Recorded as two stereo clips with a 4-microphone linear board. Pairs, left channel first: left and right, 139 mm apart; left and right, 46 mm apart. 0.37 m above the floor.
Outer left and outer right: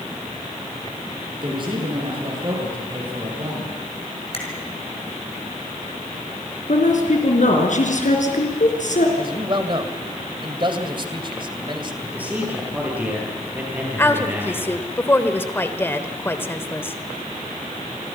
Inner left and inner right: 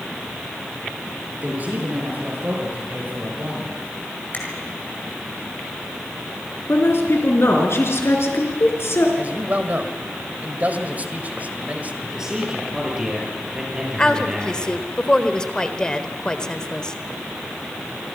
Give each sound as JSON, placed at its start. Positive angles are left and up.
{"t": 1.4, "sound": "a man speaking", "side_deg": -35, "distance_m": 7.0}
{"t": 4.3, "sound": "a finger snap", "side_deg": 45, "distance_m": 4.0}
{"t": 6.7, "sound": "a woman speaking", "side_deg": 60, "distance_m": 4.5}
{"t": 9.2, "sound": "a man speaking", "side_deg": -35, "distance_m": 2.0}
{"t": 12.0, "sound": "a man speaking", "side_deg": -10, "distance_m": 8.5}
{"t": 14.0, "sound": "a woman speaking", "side_deg": 15, "distance_m": 1.5}